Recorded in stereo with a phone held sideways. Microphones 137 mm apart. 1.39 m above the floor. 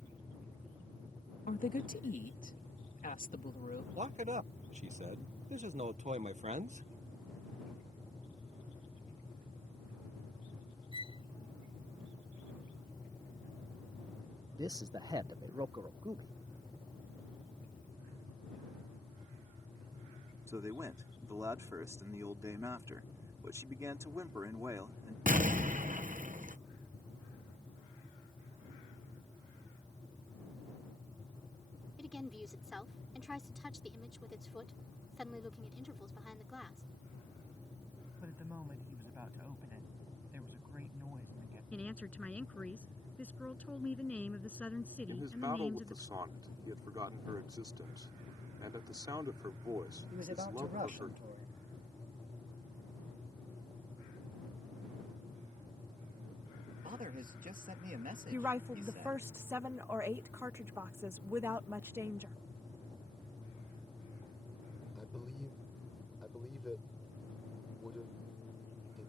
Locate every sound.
1.5 s a woman speaking: 80° left
4.0 s a man speaking: 60° right (ahead or behind)
10.9 s a violin: 40° right (ahead or behind)
14.6 s a man speaking: 30° right (ahead or behind)
20.5 s a man speaking: 20° right (ahead or behind)
25.3 s an explosion: 75° right (ahead or behind)
32.0 s a woman speaking: 5° right (ahead or behind)
38.2 s a woman speaking: 15° right (ahead or behind)
41.7 s a woman speaking: 10° left (ahead or behind)
45.1 s a man speaking: 30° right (ahead or behind)
50.1 s a man speaking: 75° right (ahead or behind)
56.8 s a man speaking: 70° right (ahead or behind)
58.3 s a woman speaking: 20° right (ahead or behind)
65.0 s a man speaking: centre (ahead or behind)